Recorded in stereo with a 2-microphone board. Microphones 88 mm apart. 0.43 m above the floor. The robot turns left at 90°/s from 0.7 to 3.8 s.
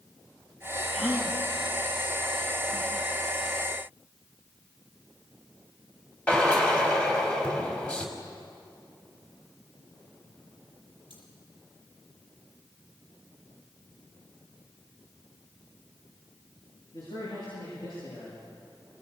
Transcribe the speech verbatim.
It's very nice to meet you.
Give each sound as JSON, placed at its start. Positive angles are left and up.
{"t": 0.9, "sound": "a gasp", "azimuth_deg": 0, "distance_m": 2.0}
{"t": 6.3, "sound": "a drill", "side_deg": 15, "distance_m": 3.0}
{"t": 11.1, "sound": "cutlery clinking", "side_deg": 80, "distance_m": 7.5}
{"t": 16.9, "sound": "a man speaking", "side_deg": 65, "distance_m": 9.0}